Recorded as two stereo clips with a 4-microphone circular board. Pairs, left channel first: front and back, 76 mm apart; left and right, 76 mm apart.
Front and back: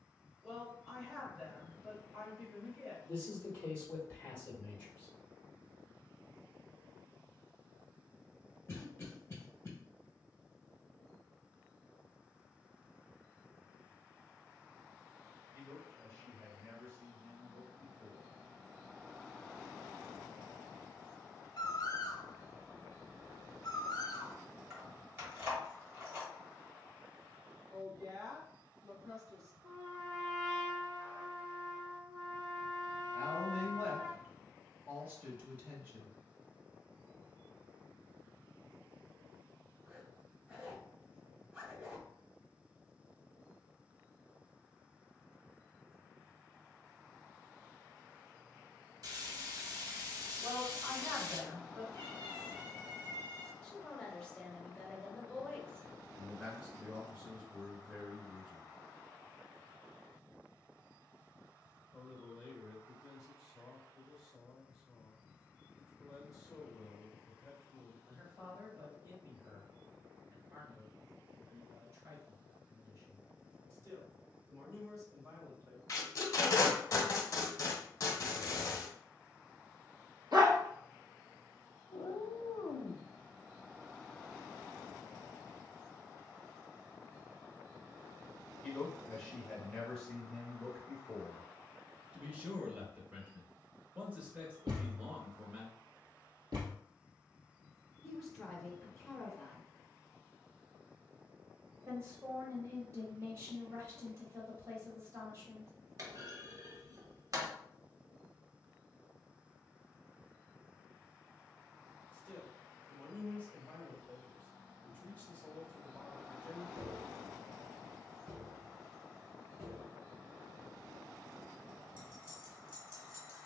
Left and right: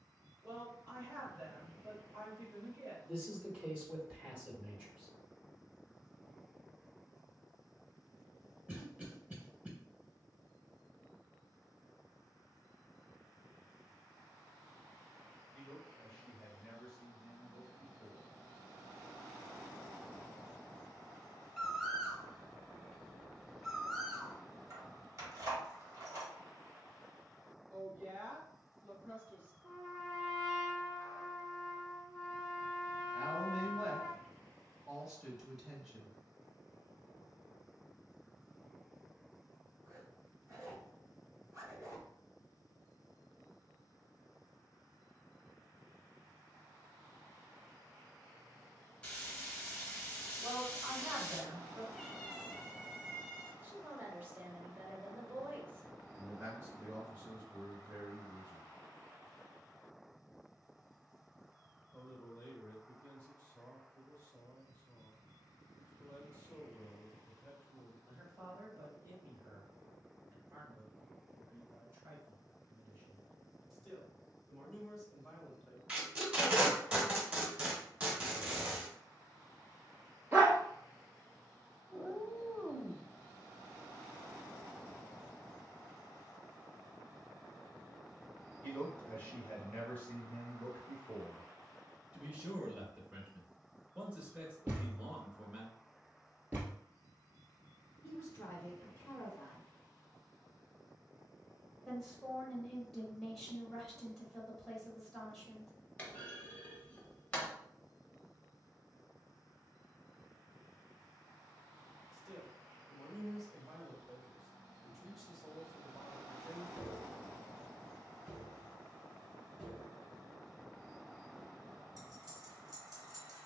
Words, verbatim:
Well, I have them, but I give them again. This is the case with passive natures. He looked as she had never seen him look before. Oh, yeah? Locusta's. Al and Ming left. All stood to attention. Well, I have them, but she won't understand any better than the boys. And the backs of the officers were very rigid. A little later it begins its soft little sawing song, which blends so well with the perpetual. Not her father, but it be her. And Arnold will be a trifle in addition. Still, the more numerous and violent type. Ooh. He looked as she had never seen him look before. To be sure, laughed the Frenchman. One suspects it'll be long before Ma... He was driving a caravan. Then scorn and indignation rushed in to fill the place of astonishment. Still, the more numerous and violent pleasures, which reach the soul through the bar, are genuine.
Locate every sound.
0.4 s a woman speaking: 115° right, 1.6 m
3.1 s a man speaking: 40° right, 1.1 m
8.7 s a cough: 35° right, 1.3 m
15.5 s a man speaking: 170° left, 1.6 m
21.6 s a bird: 5° right, 0.6 m
24.7 s keys jangling: 125° right, 1.4 m
27.7 s a woman speaking: 150° right, 1.9 m
29.6 s a trumpet: 155° right, 1.8 m
33.1 s a woman speaking: 170° right, 1.3 m
39.8 s a zipper: 120° right, 1.5 m
49.0 s frying: 160° left, 0.9 m
50.4 s a woman speaking: 125° right, 1.6 m
51.9 s a cat meowing: straight behind, 1.2 m
53.6 s a woman speaking: 60° right, 0.9 m
56.1 s a man speaking: 125° right, 1.2 m
61.9 s a man speaking: 90° left, 1.2 m
68.0 s a man speaking: 135° right, 1.8 m
73.7 s a man speaking: 175° left, 1.7 m
75.9 s tape being pulled: 25° right, 0.9 m
80.3 s a dog barking: 155° right, 1.5 m
81.9 s a cat meowing: 5° right, 0.5 m
88.6 s a man speaking: 70° left, 1.1 m
92.1 s a man speaking: 140° right, 1.0 m
94.7 s a thud: 155° right, 1.5 m
98.0 s a woman speaking: 75° left, 0.9 m
101.8 s a woman speaking: 170° left, 1.6 m
106.0 s a clunk: 155° left, 0.8 m
112.1 s a man speaking: 10° right, 1.3 m
116.8 s tapping: 175° right, 1.8 m
122.0 s cutlery clinking: 110° right, 1.2 m